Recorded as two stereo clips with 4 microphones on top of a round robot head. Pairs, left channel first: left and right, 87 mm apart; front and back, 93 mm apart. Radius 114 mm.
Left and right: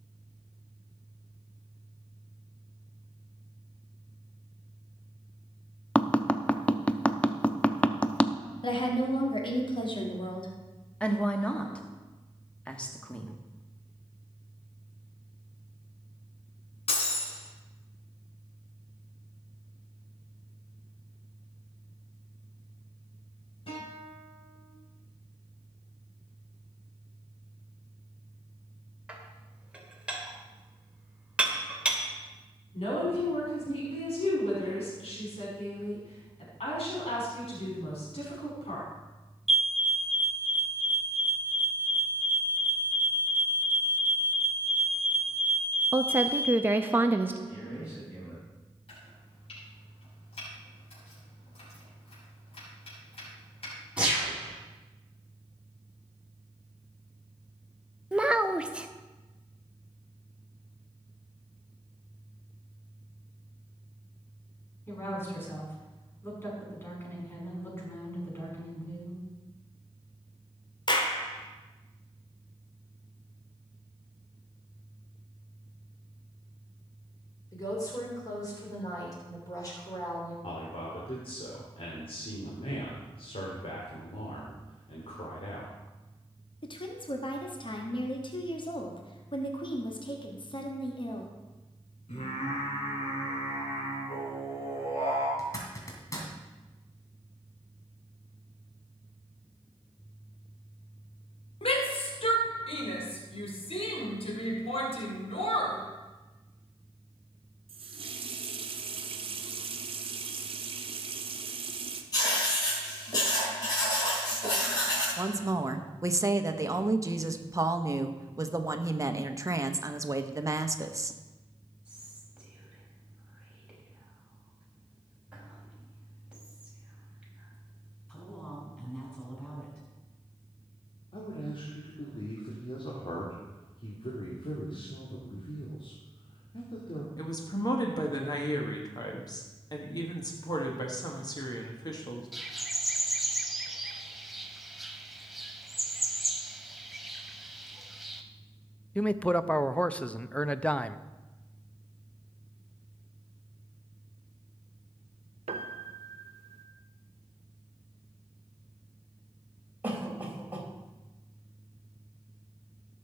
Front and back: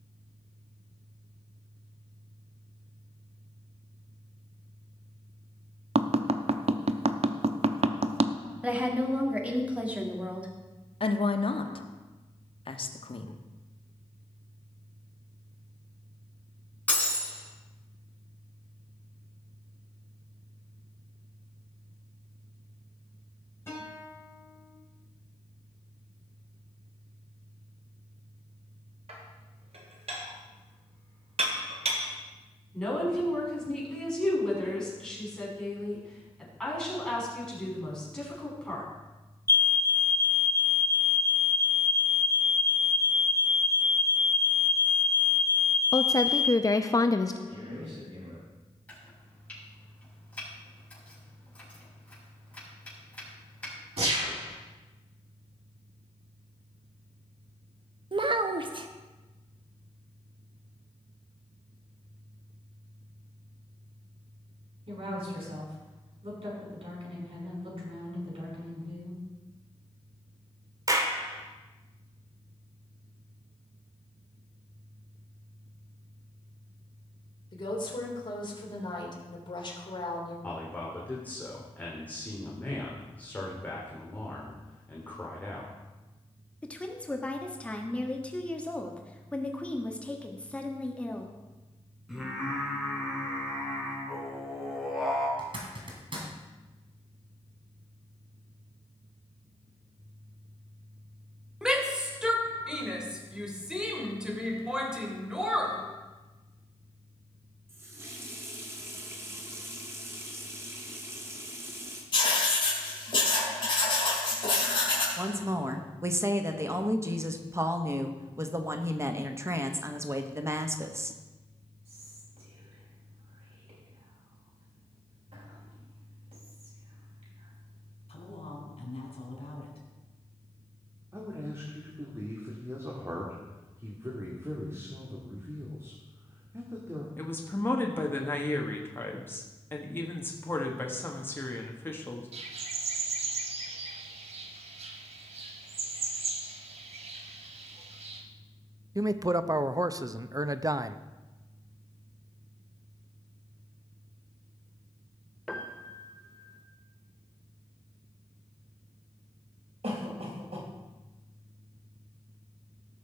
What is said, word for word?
But I had no longer any pleasure in the world. And why not? Asked the queen. No one can work as neatly as you, Withers, she said gaily, and I shall ask you to do the most difficult part. Old Sedley grew very fond of his... Mouse! He roused herself, looked up at the darkening heaven, looked round at the darkening view. The goats were enclosed for the night in the brush corral. Ali Baba did so, and seeing a man, started back in alarm and cried out. The twins were by this time nearly two years old when the queen was taken suddenly ill. Mister Enos, you seem to be pointing north. Once more, we say that the only Jesus Paul knew was the one he met in a trance on his way to Damascus. Student radio. Coming soon. Go on, and that's all about it. I would ask you to believe that he has a heart he very, very seldom reveals. And that there... It was promoted by the Nairi tribes, and even supported by some Assyrian officials. You may put up our horses and earn a dime.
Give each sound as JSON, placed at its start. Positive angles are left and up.
{"t": 6.0, "sound": "tapping", "azimuth_deg": 165, "distance_m": 0.7}
{"t": 8.6, "sound": "a woman speaking", "azimuth_deg": 105, "distance_m": 2.5}
{"t": 11.0, "sound": "a woman speaking", "azimuth_deg": 10, "distance_m": 1.3}
{"t": 16.9, "sound": "breaking glass", "azimuth_deg": 75, "distance_m": 4.0}
{"t": 23.7, "sound": "a guitar", "azimuth_deg": 65, "distance_m": 5.0}
{"t": 29.1, "sound": "dishes clattering", "azimuth_deg": -170, "distance_m": 2.0}
{"t": 32.7, "sound": "a woman speaking", "azimuth_deg": 80, "distance_m": 6.0}
{"t": 39.5, "sound": "a fire alarm", "azimuth_deg": -5, "distance_m": 1.5}
{"t": 45.9, "sound": "a woman speaking", "azimuth_deg": -35, "distance_m": 0.6}
{"t": 47.5, "sound": "a man speaking", "azimuth_deg": -165, "distance_m": 6.5}
{"t": 48.9, "sound": "chopping", "azimuth_deg": 75, "distance_m": 6.0}
{"t": 54.0, "sound": "a gunshot", "azimuth_deg": -170, "distance_m": 6.5}
{"t": 58.1, "sound": "a child speaking", "azimuth_deg": -170, "distance_m": 0.6}
{"t": 64.9, "sound": "a woman speaking", "azimuth_deg": 155, "distance_m": 6.5}
{"t": 70.9, "sound": "a clap", "azimuth_deg": 125, "distance_m": 2.5}
{"t": 77.5, "sound": "a woman speaking", "azimuth_deg": 35, "distance_m": 3.0}
{"t": 80.4, "sound": "a man speaking", "azimuth_deg": 70, "distance_m": 2.5}
{"t": 86.6, "sound": "a woman speaking", "azimuth_deg": 75, "distance_m": 1.5}
{"t": 92.1, "sound": "singing", "azimuth_deg": 90, "distance_m": 4.5}
{"t": 95.4, "sound": "a zipper", "azimuth_deg": 145, "distance_m": 2.5}
{"t": 101.6, "sound": "a shout", "azimuth_deg": 95, "distance_m": 2.5}
{"t": 107.7, "sound": "a running tap", "azimuth_deg": -115, "distance_m": 1.2}
{"t": 112.1, "sound": "writing", "azimuth_deg": 35, "distance_m": 4.0}
{"t": 115.2, "sound": "a woman speaking", "azimuth_deg": -130, "distance_m": 1.2}
{"t": 121.8, "sound": "whispering", "azimuth_deg": -170, "distance_m": 6.0}
{"t": 128.1, "sound": "a woman speaking", "azimuth_deg": 10, "distance_m": 4.0}
{"t": 131.1, "sound": "a man speaking", "azimuth_deg": 115, "distance_m": 1.9}
{"t": 137.2, "sound": "a woman speaking", "azimuth_deg": 60, "distance_m": 1.7}
{"t": 142.3, "sound": "a bird", "azimuth_deg": 180, "distance_m": 0.8}
{"t": 148.9, "sound": "a man speaking", "azimuth_deg": 160, "distance_m": 0.7}
{"t": 155.5, "sound": "a piano", "azimuth_deg": -90, "distance_m": 0.6}
{"t": 159.8, "sound": "a cough", "azimuth_deg": -165, "distance_m": 3.5}